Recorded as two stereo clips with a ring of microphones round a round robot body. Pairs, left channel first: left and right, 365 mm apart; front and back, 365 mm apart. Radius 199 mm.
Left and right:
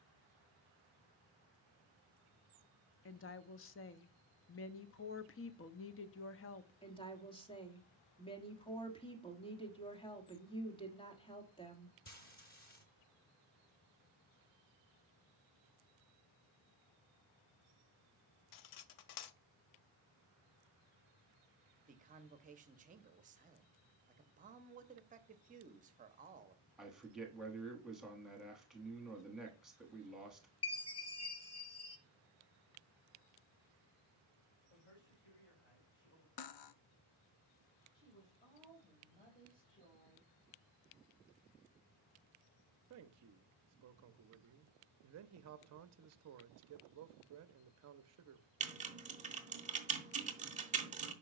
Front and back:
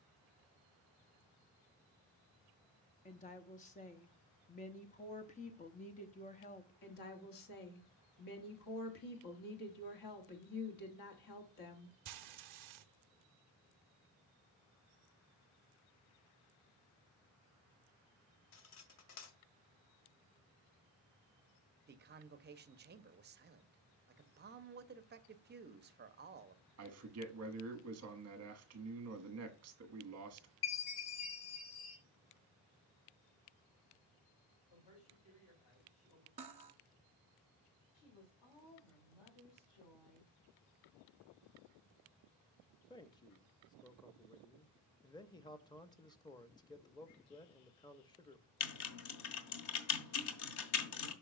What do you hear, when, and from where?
3.0 s a woman speaking: 60° left, 0.6 m
6.8 s a woman speaking: 15° left, 1.6 m
12.1 s frying: 155° left, 0.5 m
18.5 s cutlery clinking: 55° left, 0.5 m
21.9 s a man speaking: 140° right, 0.6 m
26.8 s a man speaking: straight behind, 1.2 m
30.6 s a chime: 40° left, 3.5 m
34.7 s a man speaking: 35° left, 5 m
36.4 s cutlery clinking: 105° left, 0.6 m
37.9 s a woman speaking: 10° left, 4 m
42.9 s a man speaking: 75° right, 0.7 m
48.6 s typing on a keyboard: 20° right, 1.2 m